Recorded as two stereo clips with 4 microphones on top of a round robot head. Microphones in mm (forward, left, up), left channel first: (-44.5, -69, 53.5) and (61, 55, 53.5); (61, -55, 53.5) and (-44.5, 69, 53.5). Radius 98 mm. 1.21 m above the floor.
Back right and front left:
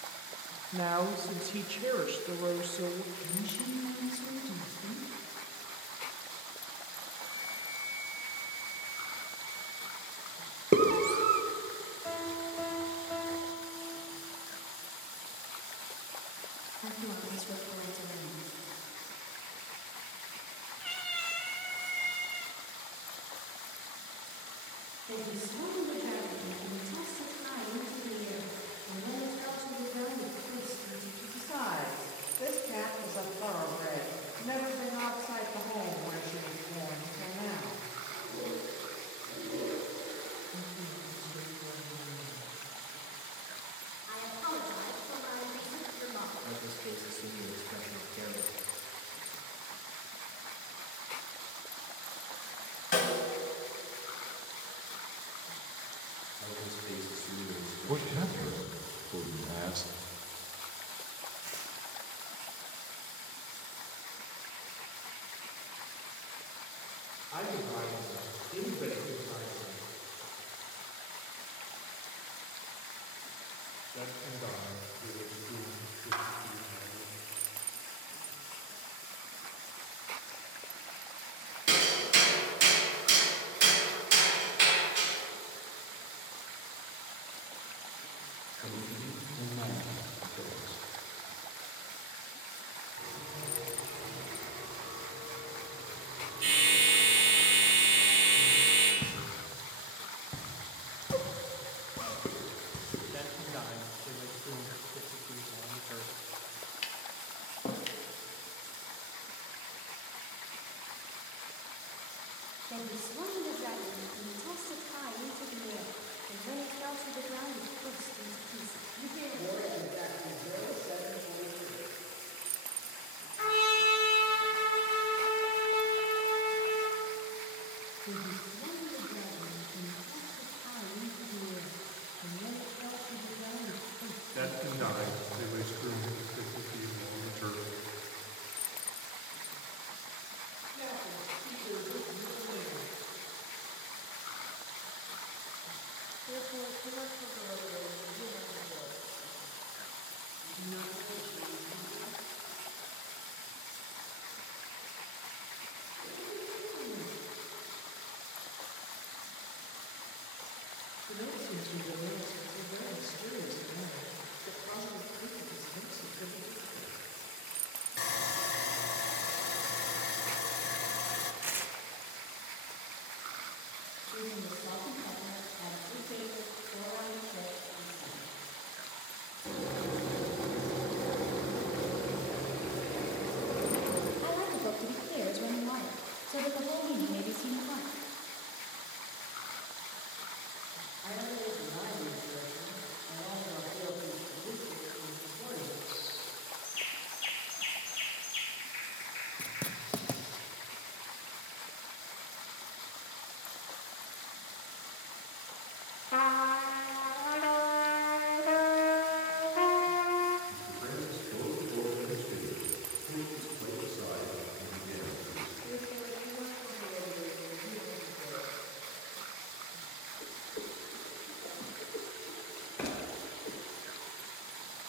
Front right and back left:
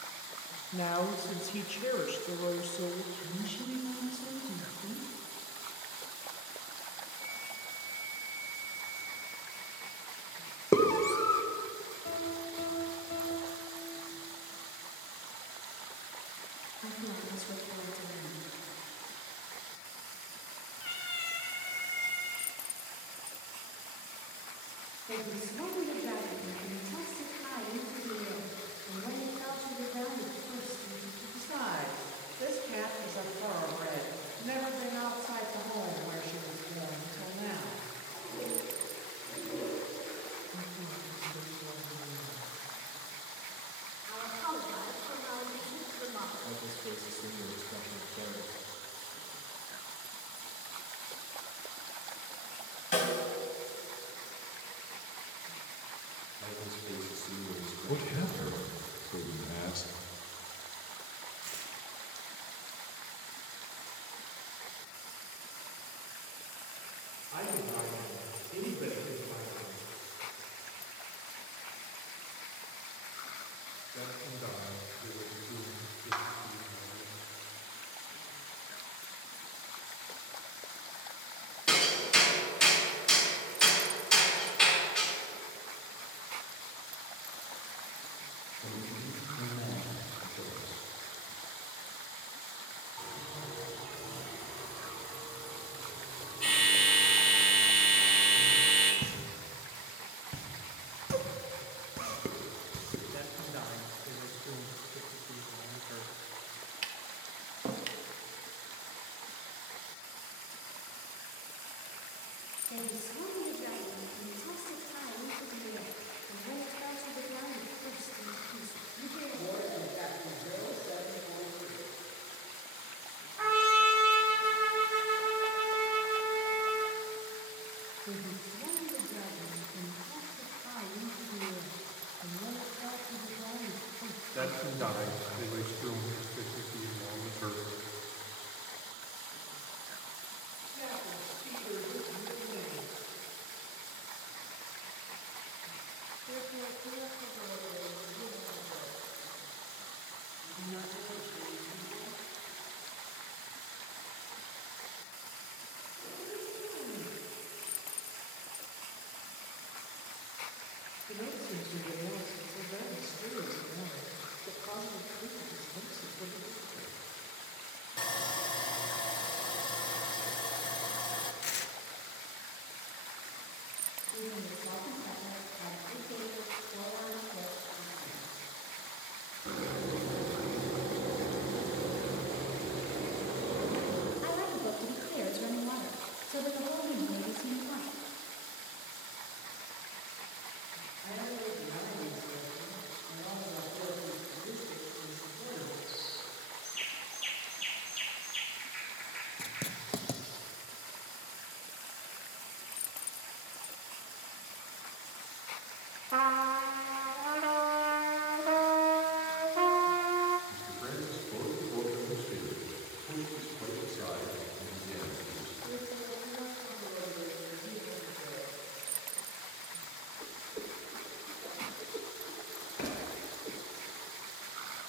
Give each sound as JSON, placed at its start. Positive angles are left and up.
{"t": 0.7, "sound": "a woman speaking", "azimuth_deg": -5, "distance_m": 1.2}
{"t": 3.1, "sound": "a woman speaking", "azimuth_deg": -135, "distance_m": 1.3}
{"t": 7.1, "sound": "a flute", "azimuth_deg": 65, "distance_m": 2.0}
{"t": 10.7, "sound": "a scream", "azimuth_deg": 20, "distance_m": 1.3}
{"t": 12.0, "sound": "a piano", "azimuth_deg": -50, "distance_m": 3.0}
{"t": 16.8, "sound": "a woman speaking", "azimuth_deg": -85, "distance_m": 2.0}
{"t": 20.8, "sound": "a cat meowing", "azimuth_deg": -45, "distance_m": 1.6}
{"t": 25.1, "sound": "a woman speaking", "azimuth_deg": 35, "distance_m": 4.0}
{"t": 31.3, "sound": "a woman speaking", "azimuth_deg": 160, "distance_m": 2.5}
{"t": 38.1, "sound": "a toilet flushing", "azimuth_deg": 30, "distance_m": 5.0}
{"t": 40.5, "sound": "a woman speaking", "azimuth_deg": 90, "distance_m": 6.0}
{"t": 44.1, "sound": "a woman speaking", "azimuth_deg": -160, "distance_m": 3.5}
{"t": 46.4, "sound": "a man speaking", "azimuth_deg": 80, "distance_m": 1.9}
{"t": 52.9, "sound": "a snare drum", "azimuth_deg": -95, "distance_m": 1.7}
{"t": 56.4, "sound": "a man speaking", "azimuth_deg": -175, "distance_m": 2.5}
{"t": 57.9, "sound": "a man speaking", "azimuth_deg": -15, "distance_m": 1.2}
{"t": 61.4, "sound": "tearing paper", "azimuth_deg": 120, "distance_m": 2.0}
{"t": 67.3, "sound": "a man speaking", "azimuth_deg": 145, "distance_m": 4.5}
{"t": 73.9, "sound": "a man speaking", "azimuth_deg": -80, "distance_m": 2.0}
{"t": 76.1, "sound": "a clap", "azimuth_deg": 45, "distance_m": 3.0}
{"t": 81.7, "sound": "hammering", "azimuth_deg": 35, "distance_m": 4.0}
{"t": 88.6, "sound": "a man speaking", "azimuth_deg": -75, "distance_m": 3.0}
{"t": 93.0, "sound": "a bell", "azimuth_deg": 35, "distance_m": 4.0}
{"t": 99.0, "sound": "a pop", "azimuth_deg": 165, "distance_m": 1.0}
{"t": 103.1, "sound": "a man speaking", "azimuth_deg": 140, "distance_m": 1.7}
{"t": 106.8, "sound": "tapping", "azimuth_deg": 175, "distance_m": 0.8}
{"t": 112.7, "sound": "a woman speaking", "azimuth_deg": -25, "distance_m": 2.0}
{"t": 119.0, "sound": "a woman speaking", "azimuth_deg": 0, "distance_m": 3.5}
{"t": 123.4, "sound": "a trumpet", "azimuth_deg": -155, "distance_m": 6.0}
{"t": 128.1, "sound": "a woman speaking", "azimuth_deg": -160, "distance_m": 1.3}
{"t": 134.3, "sound": "a man speaking", "azimuth_deg": 55, "distance_m": 2.0}
{"t": 140.7, "sound": "a woman speaking", "azimuth_deg": 90, "distance_m": 5.0}
{"t": 146.3, "sound": "a man speaking", "azimuth_deg": 145, "distance_m": 2.5}
{"t": 150.4, "sound": "a woman speaking", "azimuth_deg": 55, "distance_m": 3.5}
{"t": 156.0, "sound": "a cat meowing", "azimuth_deg": 5, "distance_m": 4.5}
{"t": 161.1, "sound": "a woman speaking", "azimuth_deg": -120, "distance_m": 2.5}
{"t": 168.0, "sound": "sawing", "azimuth_deg": -115, "distance_m": 1.0}
{"t": 171.4, "sound": "tearing paper", "azimuth_deg": -30, "distance_m": 0.7}
{"t": 174.1, "sound": "a woman speaking", "azimuth_deg": -90, "distance_m": 3.0}
{"t": 179.4, "sound": "boiling", "azimuth_deg": 155, "distance_m": 2.5}
{"t": 184.2, "sound": "a woman speaking", "azimuth_deg": -75, "distance_m": 1.9}
{"t": 191.0, "sound": "a man speaking", "azimuth_deg": 130, "distance_m": 3.5}
{"t": 195.9, "sound": "a bird", "azimuth_deg": -135, "distance_m": 4.0}
{"t": 199.4, "sound": "writing", "azimuth_deg": -55, "distance_m": 0.6}
{"t": 206.1, "sound": "a trumpet", "azimuth_deg": -175, "distance_m": 0.5}
{"t": 210.5, "sound": "a man speaking", "azimuth_deg": 35, "distance_m": 5.5}
{"t": 215.6, "sound": "a man speaking", "azimuth_deg": 155, "distance_m": 3.0}
{"t": 220.2, "sound": "a whoosh", "azimuth_deg": -160, "distance_m": 1.3}
{"t": 222.8, "sound": "a clap", "azimuth_deg": -55, "distance_m": 5.0}